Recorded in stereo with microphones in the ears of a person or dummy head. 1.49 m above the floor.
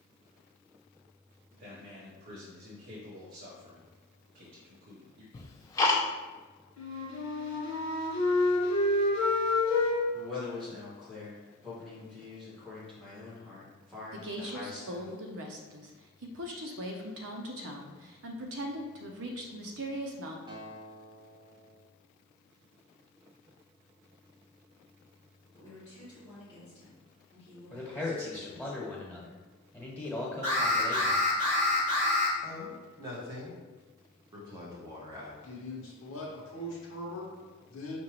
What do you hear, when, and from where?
1.5 s a man speaking: 40° right (ahead or behind), 0.8 m
5.3 s ticking: 20° left (ahead or behind), 0.6 m
6.8 s a flute: 80° left, 1.5 m
10.1 s a man speaking: 5° left (ahead or behind), 1.8 m
14.1 s a woman speaking: 65° right (ahead or behind), 0.7 m
20.5 s a guitar: 25° right (ahead or behind), 0.5 m
25.5 s a woman speaking: 10° left (ahead or behind), 1.5 m
27.7 s a man speaking: 5° left (ahead or behind), 1.1 m
30.4 s an alarm: 40° right (ahead or behind), 1.5 m
32.4 s a man speaking: 20° right (ahead or behind), 1.0 m
35.4 s a man speaking: 65° left (ahead or behind), 1.3 m